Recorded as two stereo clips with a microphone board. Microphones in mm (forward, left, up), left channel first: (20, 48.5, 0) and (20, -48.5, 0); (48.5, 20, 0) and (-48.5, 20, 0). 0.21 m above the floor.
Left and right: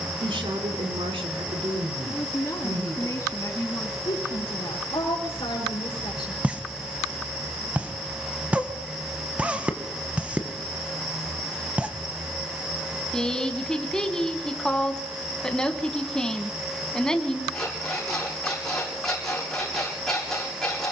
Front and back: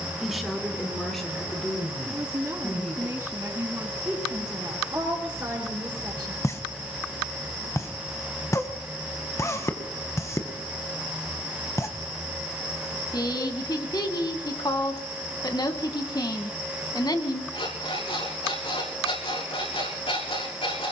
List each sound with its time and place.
0.2 s a woman speaking: 90° right, 3 m; by 3.0 s 80° right, 6.5 m
2.0 s a woman speaking: 130° left, 2 m
4.0 s a woman speaking: 115° left, 4.5 m
6.4 s a pop: 25° right, 1.4 m
13.1 s a woman speaking: 10° left, 1.6 m
17.5 s an alarm clock: 5° left, 6.5 m